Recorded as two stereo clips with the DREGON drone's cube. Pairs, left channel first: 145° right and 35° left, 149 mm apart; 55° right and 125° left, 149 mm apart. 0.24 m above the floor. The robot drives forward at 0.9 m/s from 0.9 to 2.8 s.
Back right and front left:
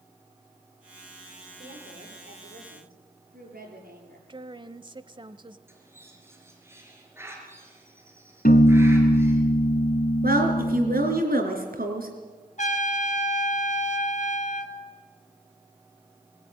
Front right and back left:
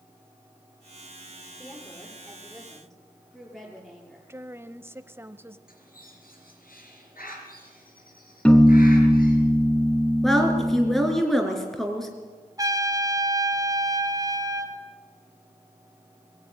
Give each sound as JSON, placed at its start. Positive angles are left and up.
{"t": 1.6, "sound": "a woman speaking", "azimuth_deg": 30, "distance_m": 8.5}
{"t": 4.3, "sound": "a woman speaking", "azimuth_deg": 60, "distance_m": 1.1}
{"t": 5.7, "sound": "a bird", "azimuth_deg": -40, "distance_m": 5.5}
{"t": 8.4, "sound": "a piano", "azimuth_deg": -140, "distance_m": 1.6}
{"t": 10.2, "sound": "a woman speaking", "azimuth_deg": 30, "distance_m": 4.0}
{"t": 12.6, "sound": "a trumpet", "azimuth_deg": -175, "distance_m": 2.5}